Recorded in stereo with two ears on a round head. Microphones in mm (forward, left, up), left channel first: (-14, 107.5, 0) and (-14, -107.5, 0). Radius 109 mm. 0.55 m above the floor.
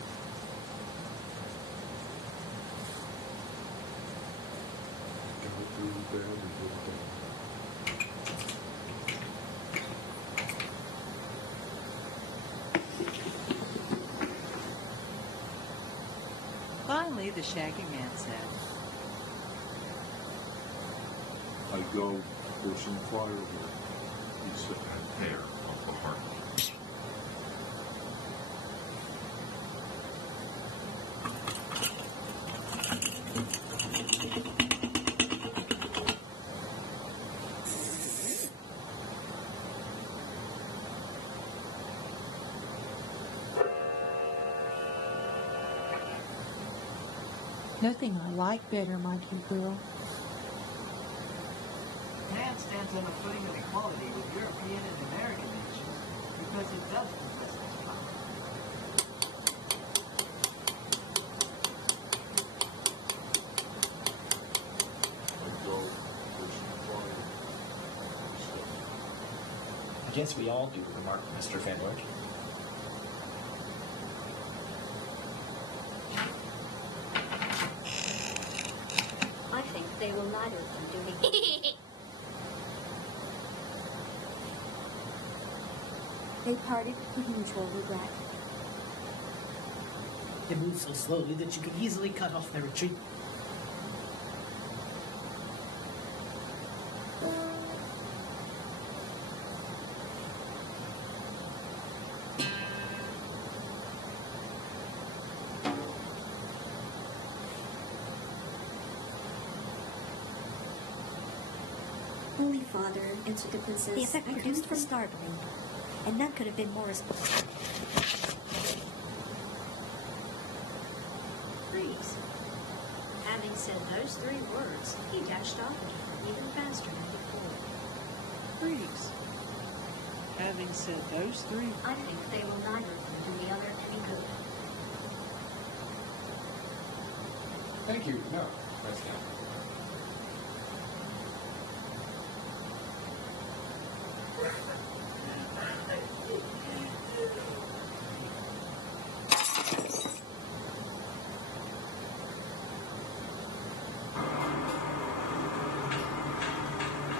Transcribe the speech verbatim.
Go through there and go down. Finally, the Shaggy Man said, I go for some firewood. He said, hair off the heart. Nothing I like better, my dear girl. Man stands on a footing of equality with European and American nations because he does possess this power. I guess we all do, remarked Mister Fenwick. I think they will neither of them do me. They parted with mutual regret. They moved so slowly that you could easily cut off their retreat. Holy Father, answered the princess, the effect produced was startling, and none could have been more freeze. Having said those three words, he dashed off even faster than before. Freeze. Having said those three, I think they will neither of them do the other any good. Thank you. No, that's not.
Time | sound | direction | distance
5.2 | a man speaking | 45° right (ahead or behind) | 1.2 m
7.8 | a pop | 70° left (ahead or behind) | 4.5 m
12.7 | running footsteps | 50° left (ahead or behind) | 0.7 m
16.9 | a woman speaking | centre (ahead or behind) | 0.8 m
21.7 | a man speaking | 15° left (ahead or behind) | 1.1 m
24.9 | a man speaking | 65° left (ahead or behind) | 3 m
26.6 | a clunk | 45° left (ahead or behind) | 0.6 m
31.2 | a rattle | 10° right (ahead or behind) | 0.8 m
37.6 | a zipper | 30° right (ahead or behind) | 0.7 m
43.6 | a camera shutter | 85° left | 5 m
47.8 | a woman speaking | 15° left (ahead or behind) | 0.6 m
52.1 | a man speaking | 80° left | 5 m
59.0 | ticking | 20° right (ahead or behind) | 0.6 m
65.4 | a man speaking | 20° right (ahead or behind) | 2 m
70.0 | a man speaking | 25° left (ahead or behind) | 3 m
76.1 | a cupboard door | 70° left (ahead or behind) | 4 m
77.8 | a squeak | 5° right (ahead or behind) | 1.1 m
79.5 | a woman speaking | 30° left (ahead or behind) | 1.8 m
81.2 | a giggle | 70° right (ahead or behind) | 0.5 m
86.5 | a woman speaking | 10° right (ahead or behind) | 0.8 m
90.5 | a man speaking | 35° left (ahead or behind) | 1.4 m
97.2 | a piano | 20° right (ahead or behind) | 3 m
102.4 | a guitar | 20° right (ahead or behind) | 1.3 m
105.7 | a snare drum | centre (ahead or behind) | 0.8 m
112.4 | a woman speaking | 35° right (ahead or behind) | 1.4 m
114.0 | a woman speaking | 30° left (ahead or behind) | 0.8 m
117.1 | scissors | 25° left (ahead or behind) | 0.5 m
121.7 | a woman speaking | 55° left (ahead or behind) | 2 m
128.6 | a woman speaking | 30° right (ahead or behind) | 0.7 m
131.8 | a woman speaking | 50° left (ahead or behind) | 3 m
137.9 | a man speaking | 25° left (ahead or behind) | 2.5 m
144.4 | laughter | 15° right (ahead or behind) | 4 m
149.3 | breaking glass | 25° left (ahead or behind) | 0.9 m
154.2 | a sliding door | 80° left | 4.5 m